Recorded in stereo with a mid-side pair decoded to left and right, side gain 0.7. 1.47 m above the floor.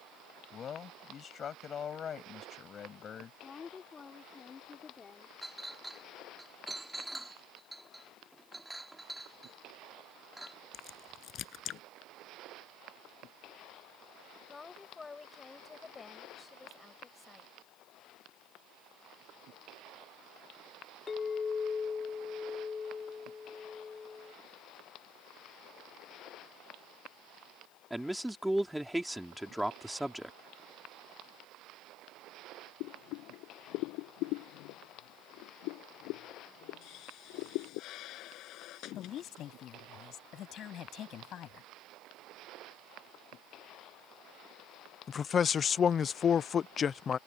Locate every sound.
0.5 s a man speaking: 40° left
3.4 s a woman speaking: 30° left
5.4 s a clink: 5° right
10.7 s a crack: 50° left
14.5 s a woman speaking: 20° left
21.1 s a clink: 30° left
27.9 s a man speaking: straight ahead
32.8 s boiling: 65° left
36.8 s a pop: 55° left
39.0 s a woman speaking: 50° left
45.1 s a man speaking: 35° left